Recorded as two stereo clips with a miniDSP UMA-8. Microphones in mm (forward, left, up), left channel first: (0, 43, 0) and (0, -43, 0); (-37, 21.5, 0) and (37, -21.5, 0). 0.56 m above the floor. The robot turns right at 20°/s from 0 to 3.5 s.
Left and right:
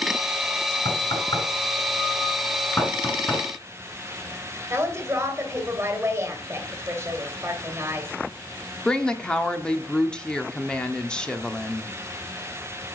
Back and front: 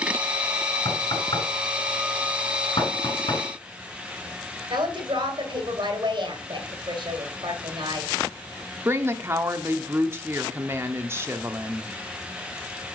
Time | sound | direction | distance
0.8 | knocking | 120° left | 5 m
4.7 | a woman speaking | 25° right | 1.9 m
8.8 | a woman speaking | 15° left | 0.9 m